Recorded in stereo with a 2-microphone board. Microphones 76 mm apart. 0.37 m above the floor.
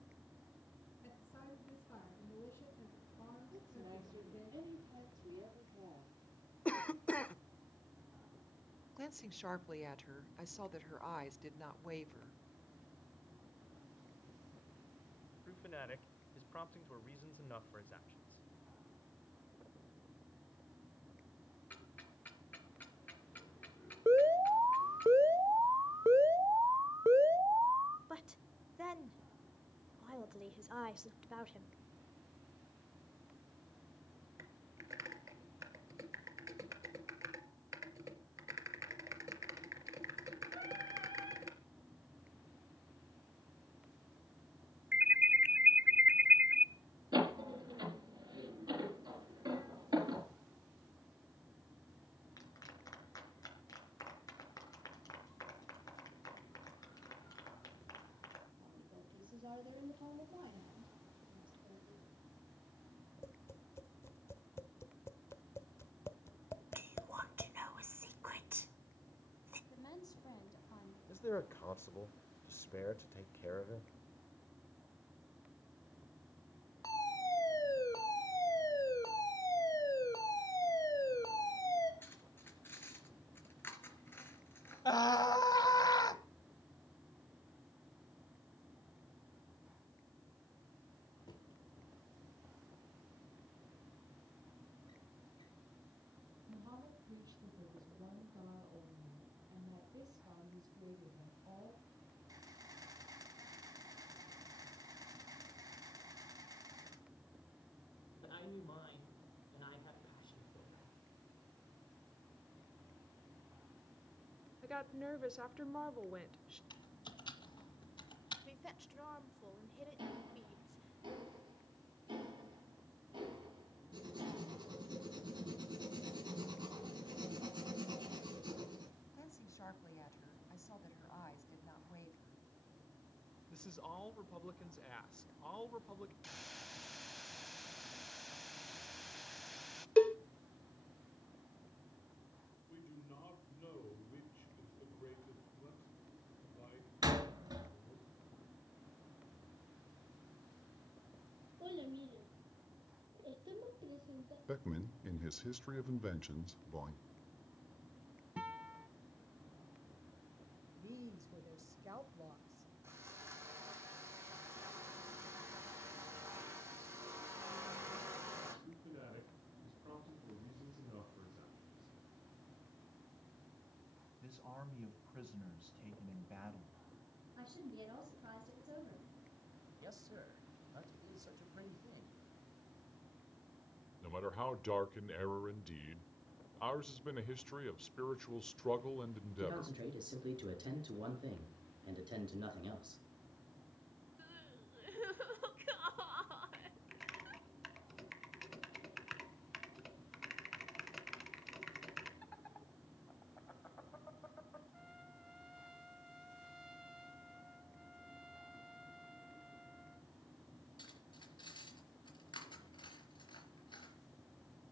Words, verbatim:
Glancing sharply at her, I saw that her eyes did not waver. True fanatic, his promptings were reasons enough for his actions. But then, wildly, his eyes looked about him. Are there in the palm of my hand? Do you want to know a secret? The man's friend upon... Is there a constable to spare to take care of him? Ah! Preached that there was one God only, and that this God was greater than all. But I knew mine, and I had passion for it. I got nervous after Marvel went. We fetched an armful and hid it in the weeds. Sharply at her, I saw that her eyes did not waver. This is all Republicans ask. All Republicans... We do not know which is the greatest threat, right? Hola, miren. Estamos presentando... Beckman, in his History of Inventions, Volume... These were their scalp locks. True fanatic, his promptings were reasons enough for his actions. This army of prisoners taken in battle. I shouldn't be at all surprised if it's over. Yes, sir. That is such a pretty thing. No matter how dark an error indeed, ours has been a history of spiritual struggle and endeavor. To concentrate is simply to attend to one thing, and attend to nothing else. Oh, God!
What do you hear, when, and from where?
1.0 s a woman speaking: 25° left (ahead or behind), 7.5 m
3.5 s a woman speaking: 60° right (ahead or behind), 9.5 m
6.7 s a cough: 15° left (ahead or behind), 0.8 m
9.0 s a woman speaking: centre (ahead or behind), 0.9 m
15.5 s a man speaking: 20° left (ahead or behind), 1.1 m
21.7 s ticking: 20° left (ahead or behind), 4.5 m
24.1 s an alarm: 35° right (ahead or behind), 0.7 m
28.1 s a woman speaking: 10° right (ahead or behind), 1.0 m
34.4 s typing on a keyboard: 40° right (ahead or behind), 2.5 m
40.5 s singing: 70° right (ahead or behind), 7.5 m
44.9 s an alarm: 15° right (ahead or behind), 0.7 m
47.1 s a door slam: 60° right (ahead or behind), 5.5 m
52.4 s a clap: 45° left (ahead or behind), 5.5 m
58.6 s a woman speaking: 85° right, 7.5 m
63.2 s tapping: 35° left (ahead or behind), 1.0 m
66.7 s whispering: 30° right (ahead or behind), 1.0 m
69.7 s a woman speaking: 55° left (ahead or behind), 2 m
71.1 s a man speaking: 30° left (ahead or behind), 1.1 m
76.8 s a fire alarm: 45° left (ahead or behind), 3 m
82.0 s cutlery clinking: 30° left (ahead or behind), 3.5 m
84.8 s a scream: 55° left (ahead or behind), 2.0 m
91.2 s a drawer: 60° left (ahead or behind), 4 m
96.5 s a woman speaking: 55° right (ahead or behind), 10 m
102.3 s a camera shutter: 50° right (ahead or behind), 2.5 m
108.2 s a woman speaking: 75° left (ahead or behind), 5.5 m
114.6 s a woman speaking: 10° right (ahead or behind), 1.1 m
116.7 s typing on a keyboard: 75° left (ahead or behind), 2.5 m
118.5 s a woman speaking: centre (ahead or behind), 1.2 m
120.0 s ticking: 85° right, 8 m
123.9 s writing: 70° right (ahead or behind), 4 m
129.1 s a woman speaking: 40° left (ahead or behind), 2 m
133.5 s a man speaking: 10° left (ahead or behind), 0.8 m
136.2 s a hiss: centre (ahead or behind), 1.0 m
140.0 s a cowbell: 15° left (ahead or behind), 0.6 m
142.7 s a man speaking: 25° left (ahead or behind), 8 m
147.0 s a door slam: 55° right (ahead or behind), 3.5 m
151.6 s a child speaking: 70° right (ahead or behind), 5 m
154.5 s a man speaking: 5° right (ahead or behind), 1.2 m
158.4 s a guitar: 15° right (ahead or behind), 0.7 m
160.8 s a woman speaking: 45° right (ahead or behind), 1.8 m
162.8 s sawing: 35° right (ahead or behind), 4 m
168.7 s a man speaking: 80° right, 5.5 m
174.2 s a man speaking: 15° right (ahead or behind), 2.0 m
177.4 s a woman speaking: 60° right (ahead or behind), 6 m
179.8 s a man speaking: 50° right (ahead or behind), 2 m
184.0 s a man speaking: 5° left (ahead or behind), 1.0 m
189.4 s a man speaking: 75° right (ahead or behind), 7 m
194.2 s crying: 25° right (ahead or behind), 1.3 m
196.5 s typing on a keyboard: centre (ahead or behind), 2 m
202.2 s laughter: 20° left (ahead or behind), 2.5 m
204.7 s a trumpet: 10° right (ahead or behind), 3 m
210.8 s cutlery clinking: 80° left, 4.5 m